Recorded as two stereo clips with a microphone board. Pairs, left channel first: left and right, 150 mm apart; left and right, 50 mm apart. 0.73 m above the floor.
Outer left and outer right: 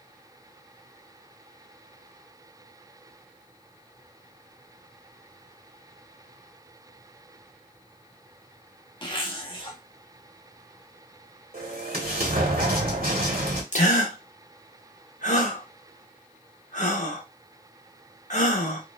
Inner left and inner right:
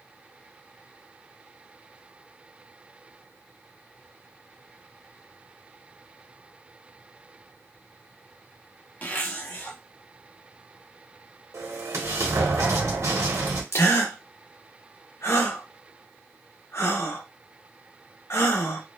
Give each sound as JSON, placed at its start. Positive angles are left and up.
{"t": 9.0, "sound": "a zipper", "side_deg": 30, "distance_m": 0.8}
{"t": 11.5, "sound": "an explosion", "side_deg": -70, "distance_m": 1.1}
{"t": 13.7, "sound": "a gasp", "side_deg": 55, "distance_m": 0.7}